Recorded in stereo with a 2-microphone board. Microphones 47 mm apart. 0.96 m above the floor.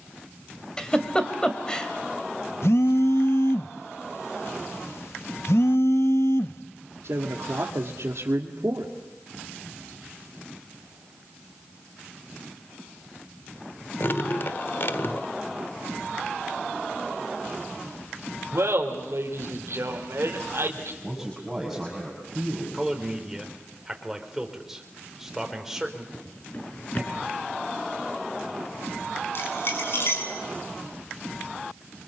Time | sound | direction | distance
0.8 | a giggle | 20° left (ahead or behind) | 2 m
2.6 | a phone buzzing | 70° left (ahead or behind) | 1.0 m
7.0 | a man speaking | 75° right (ahead or behind) | 2.5 m
14.0 | dripping | 50° left (ahead or behind) | 1.0 m
18.5 | laughter | 70° right (ahead or behind) | 3 m
21.0 | a man speaking | 5° right (ahead or behind) | 6 m
22.7 | a man speaking | 10° right (ahead or behind) | 4.5 m
26.1 | a drawer | 35° left (ahead or behind) | 5 m
29.4 | keys jangling | 55° left (ahead or behind) | 7 m